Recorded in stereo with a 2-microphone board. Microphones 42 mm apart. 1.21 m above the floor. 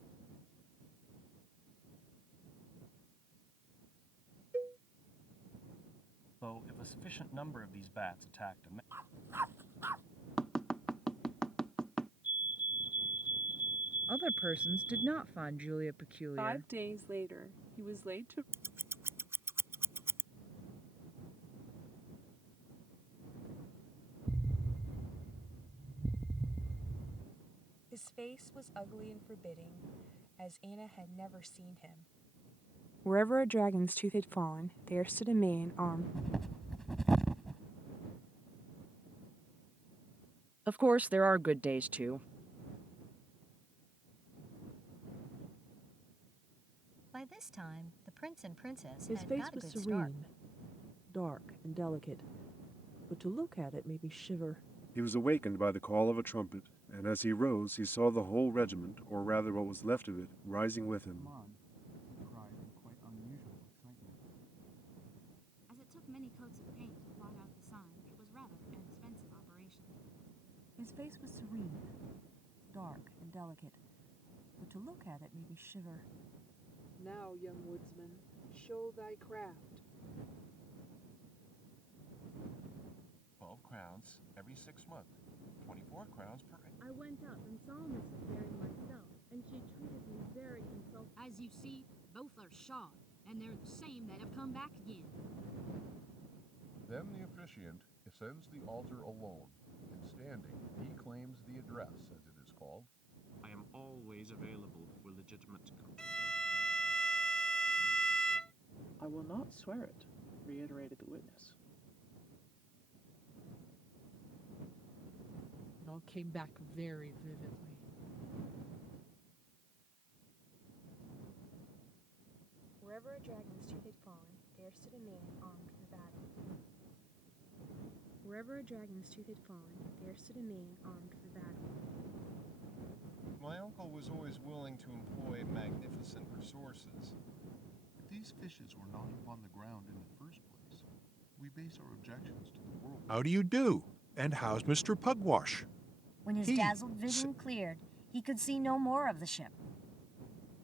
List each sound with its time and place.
4.5 s a cowbell: 60° right (ahead or behind)
6.4 s a man speaking: 35° left (ahead or behind)
8.9 s a dog barking: 75° right (ahead or behind)
10.4 s tapping: 15° left (ahead or behind)
12.2 s a fire alarm: 40° right (ahead or behind)
14.1 s a woman speaking: 25° right (ahead or behind)
16.4 s a woman speaking: 70° right (ahead or behind)
18.5 s scissors: 80° right
24.3 s an explosion: 20° left (ahead or behind)
27.9 s a woman speaking: 15° left (ahead or behind)
33.0 s a woman speaking: 45° left (ahead or behind)
36.1 s breathing: 10° left (ahead or behind)
40.7 s a woman speaking: 40° right (ahead or behind)
47.1 s a woman speaking: 10° right (ahead or behind)
49.1 s a woman speaking: 5° left (ahead or behind)
55.0 s a man speaking: 60° left (ahead or behind)
61.2 s a man speaking: 70° right (ahead or behind)
65.7 s a woman speaking: 10° right (ahead or behind)
70.8 s a woman speaking: 80° right
77.0 s a woman speaking: 25° left (ahead or behind)
83.4 s a man speaking: 30° left (ahead or behind)
86.8 s a woman speaking: 30° right (ahead or behind)
91.2 s a woman speaking: 15° left (ahead or behind)
96.9 s a man speaking: centre (ahead or behind)
103.4 s a man speaking: 20° right (ahead or behind)
106.0 s a violin: 20° left (ahead or behind)
109.0 s a woman speaking: 35° left (ahead or behind)
115.8 s a woman speaking: 10° left (ahead or behind)
122.8 s a woman speaking: 25° right (ahead or behind)
128.2 s a woman speaking: 25° right (ahead or behind)
133.4 s a man speaking: 5° right (ahead or behind)
138.0 s a man speaking: centre (ahead or behind)
143.1 s a man speaking: 10° left (ahead or behind)
146.3 s a woman speaking: 15° left (ahead or behind)